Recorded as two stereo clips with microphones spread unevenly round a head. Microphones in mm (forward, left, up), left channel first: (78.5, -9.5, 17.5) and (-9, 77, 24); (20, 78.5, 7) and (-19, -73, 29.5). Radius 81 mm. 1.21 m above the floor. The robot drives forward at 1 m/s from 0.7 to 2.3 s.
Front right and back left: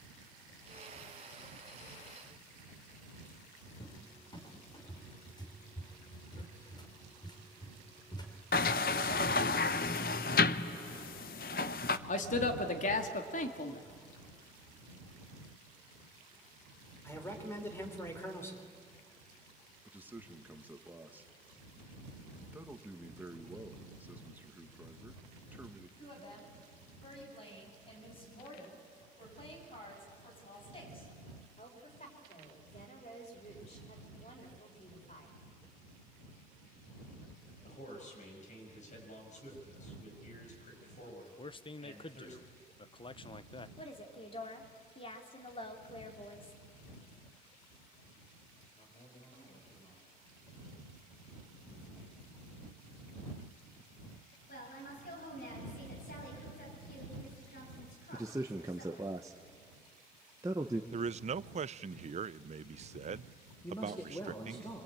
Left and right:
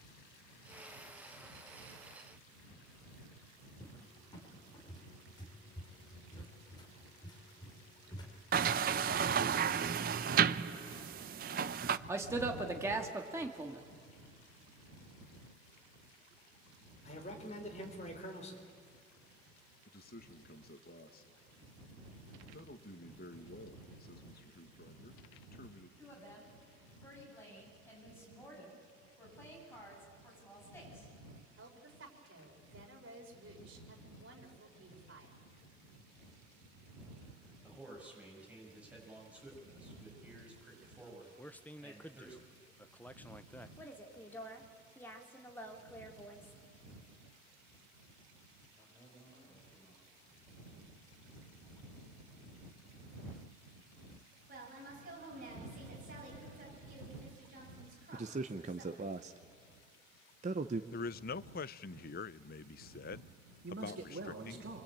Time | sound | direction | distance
3.8 | a cupboard door | 10° left | 4 m
8.5 | a sliding door | 70° right | 0.6 m
12.1 | a man speaking | 30° right | 2 m
17.0 | a man speaking | 25° left | 4 m
19.9 | a man speaking | 60° left | 1.9 m
26.0 | a woman speaking | straight ahead | 8 m
31.6 | a woman speaking | 95° right | 4.5 m
37.6 | a man speaking | 25° right | 6.5 m
41.4 | a man speaking | straight ahead | 0.8 m
43.8 | a woman speaking | 5° right | 3 m
48.8 | a man speaking | straight ahead | 7 m
54.5 | a woman speaking | 65° right | 9.5 m
58.1 | a man speaking | 155° right | 0.7 m
60.9 | a man speaking | 105° left | 0.5 m
63.6 | a man speaking | 115° right | 2.5 m